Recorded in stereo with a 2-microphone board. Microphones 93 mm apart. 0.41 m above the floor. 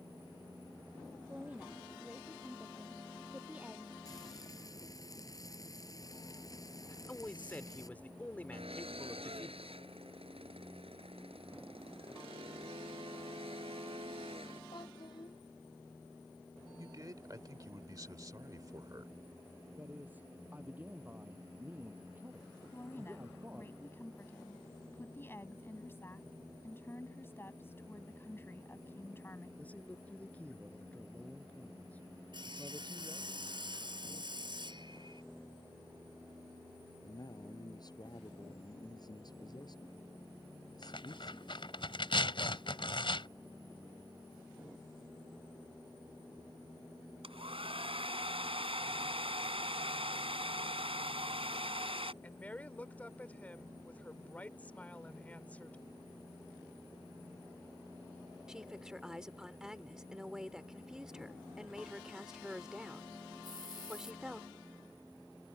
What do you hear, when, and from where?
1.3 s a woman speaking: 15° right (ahead or behind)
4.0 s frying: 40° left (ahead or behind)
6.9 s a man speaking: 15° left (ahead or behind)
8.5 s a drill: 80° right
14.7 s a child speaking: 50° left (ahead or behind)
16.8 s a man speaking: 40° right (ahead or behind)
19.8 s a man speaking: 20° right (ahead or behind)
22.7 s a woman speaking: 25° left (ahead or behind)
29.6 s a man speaking: 15° left (ahead or behind)
32.3 s sawing: 55° right (ahead or behind)
37.0 s a man speaking: 45° left (ahead or behind)
40.8 s tearing paper: 60° left (ahead or behind)
47.2 s a hair dryer: 75° right (ahead or behind)
52.2 s a woman speaking: 15° left (ahead or behind)
58.5 s a woman speaking: 5° right (ahead or behind)
63.4 s a hiss: 50° left (ahead or behind)